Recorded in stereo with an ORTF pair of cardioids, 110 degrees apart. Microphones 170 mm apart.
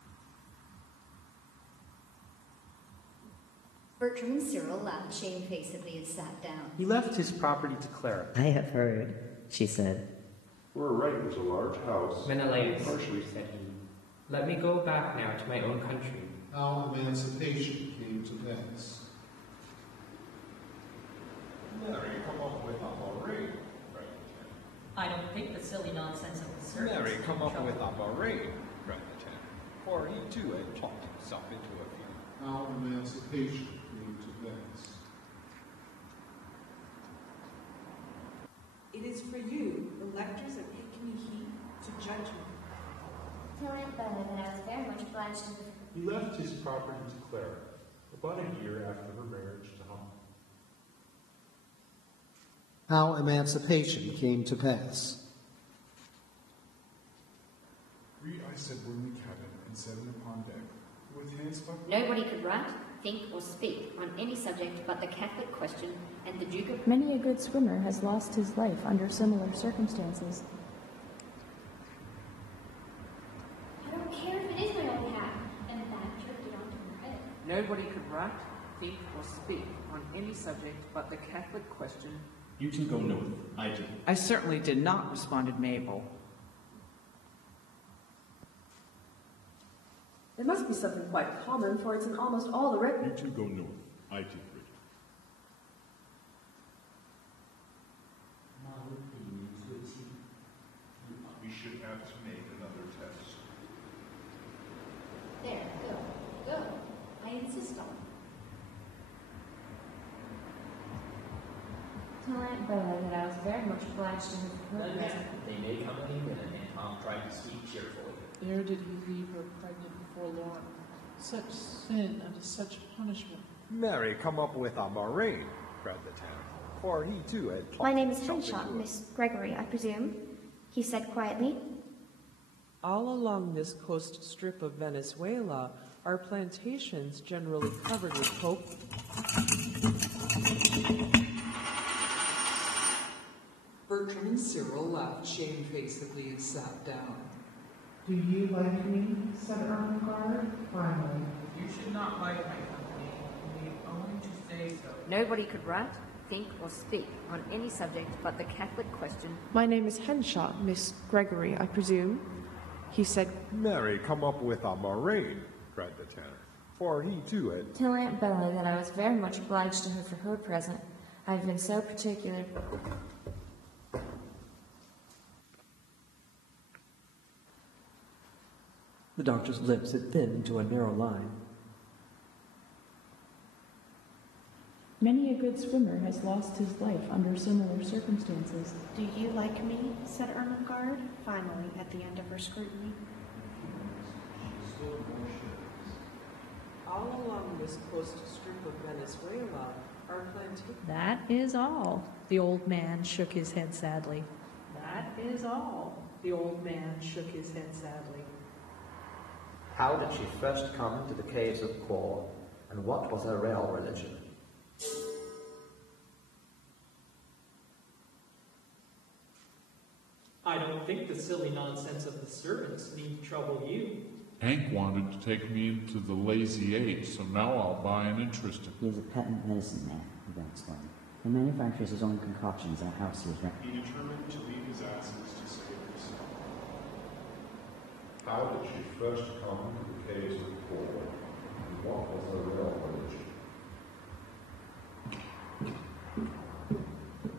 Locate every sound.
4.0 s a woman speaking: straight ahead, 4.5 m
6.8 s a man speaking: 15° left, 1.3 m
8.3 s a man speaking: 50° left, 0.6 m
10.8 s a man speaking: 25° left, 2.5 m
12.2 s a man speaking: 50° left, 3 m
16.5 s a man speaking: 65° left, 5 m
21.7 s a man speaking: 10° right, 6.5 m
25.0 s a woman speaking: 5° left, 6 m
26.7 s a man speaking: 70° left, 1.3 m
32.4 s a man speaking: 5° left, 7.5 m
38.9 s a woman speaking: 45° left, 4 m
43.6 s a woman speaking: 15° left, 6.5 m
45.9 s a man speaking: 30° right, 3.5 m
52.9 s a man speaking: 25° left, 0.8 m
58.2 s a man speaking: 15° left, 3.5 m
61.9 s a woman speaking: 40° right, 2.0 m
66.9 s a woman speaking: 20° left, 0.9 m
73.8 s a woman speaking: 35° left, 5.5 m
77.4 s a woman speaking: 20° right, 2.0 m
82.6 s a man speaking: straight ahead, 5 m
84.1 s a woman speaking: 70° left, 1.0 m
90.4 s a woman speaking: 25° left, 1.9 m
93.0 s a man speaking: 55° left, 1.0 m
98.5 s a woman speaking: 30° left, 7 m
101.4 s a man speaking: 5° right, 8 m
105.4 s a woman speaking: 35° left, 4.5 m
112.2 s a woman speaking: 25° right, 1.8 m
114.7 s a man speaking: 20° right, 3.5 m
118.4 s a woman speaking: 35° right, 1.7 m
123.7 s a man speaking: 15° left, 0.7 m
127.8 s a woman speaking: 5° right, 1.4 m
132.8 s a woman speaking: 30° right, 0.6 m
137.6 s a rattle: 15° left, 0.6 m
141.4 s a dropped coin: straight ahead, 5 m
143.9 s a woman speaking: 30° left, 2.5 m
148.1 s a woman speaking: 40° left, 4 m
151.3 s a woman speaking: 10° right, 7.5 m
155.1 s a woman speaking: 15° left, 0.9 m
159.5 s a woman speaking: 50° right, 0.6 m
163.5 s a man speaking: 15° left, 0.5 m
167.8 s a woman speaking: 25° right, 0.9 m
172.6 s a thud: 20° right, 1.7 m
179.2 s a man speaking: 35° right, 1.1 m
185.0 s a woman speaking: 40° left, 1.1 m
188.9 s a woman speaking: 35° left, 1.6 m
193.3 s a man speaking: 65° left, 6 m
196.9 s a woman speaking: 30° left, 2.5 m
200.8 s a woman speaking: 65° left, 0.7 m
204.7 s a woman speaking: 10° left, 3 m
209.8 s a man speaking: 15° left, 2.5 m
214.8 s a chime: 5° left, 6.5 m
220.4 s a woman speaking: 70° right, 2.5 m
224.4 s a man speaking: 45° right, 1.3 m
228.8 s a man speaking: 35° right, 0.8 m
233.6 s a man speaking: 55° left, 6 m
238.2 s a man speaking: 70° left, 3.5 m
245.1 s footsteps: 30° right, 4.5 m